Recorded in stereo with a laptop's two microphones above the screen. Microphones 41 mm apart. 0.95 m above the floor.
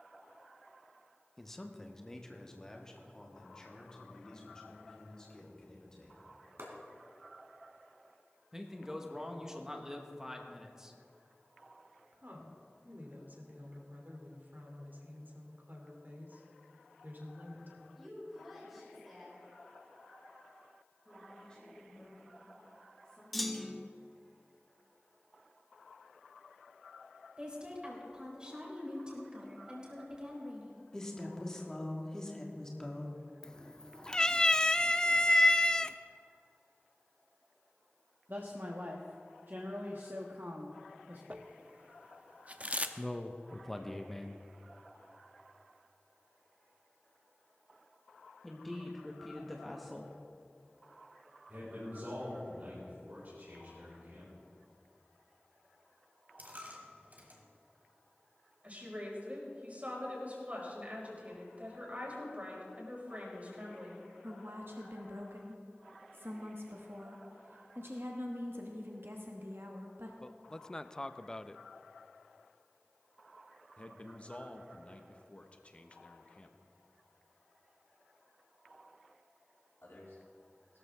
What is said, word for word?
In some things, nature has lavished upon them charms and beauties which no human skill can imitate. If anything goes wrong, you shall not live five minutes. Huh. Really notice if the elder brother with a frown on his handsome, clever face. There's a limit. You could, she said. They stayed out upon the shiny new tin gutter until it began raining. His step was slow, his head was bowed. Thus my wife, generally so calm, was... No, replied the ape-man. Indeed, repeated the vassal. It had been resolved the night before to change their camp. As she raised it, he saw that it was flushed and agitated, that her eyes were bright and her frame was trembling. Her watch had been broken some months before, and she had no means of even guessing the hour, but... Well, let's not talk about it. It had been resolved the night before to change their encampment. Others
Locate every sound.
1.4 s a man speaking: 5° left (ahead or behind), 0.7 m; by 6.2 s 15° left (ahead or behind), 3 m
6.6 s chopping: 80° right, 3 m
8.5 s a man speaking: 15° right (ahead or behind), 1.2 m
12.1 s a woman speaking: 50° right (ahead or behind), 3 m
17.9 s a woman speaking: centre (ahead or behind), 4 m
21.1 s a woman speaking: 20° left (ahead or behind), 5 m
23.3 s a clunk: centre (ahead or behind), 0.5 m
27.4 s a woman speaking: 20° right (ahead or behind), 4 m
30.9 s a woman speaking: 15° left (ahead or behind), 1.6 m
33.4 s a cat meowing: 20° left (ahead or behind), 0.5 m
38.3 s a man speaking: 55° right (ahead or behind), 1.2 m
41.3 s crumpling: 35° right (ahead or behind), 0.6 m
43.0 s a man speaking: 10° left (ahead or behind), 0.8 m
48.4 s a woman speaking: 5° left (ahead or behind), 1.5 m
51.5 s a man speaking: 50° right (ahead or behind), 4.5 m
56.4 s a dropped coin: 45° right (ahead or behind), 1.6 m
58.6 s a woman speaking: 35° right (ahead or behind), 5 m
64.2 s a woman speaking: 70° right (ahead or behind), 1.1 m
70.2 s a man speaking: 20° left (ahead or behind), 0.5 m
73.8 s a man speaking: 30° left (ahead or behind), 1.2 m
79.8 s a man speaking: 80° left, 6 m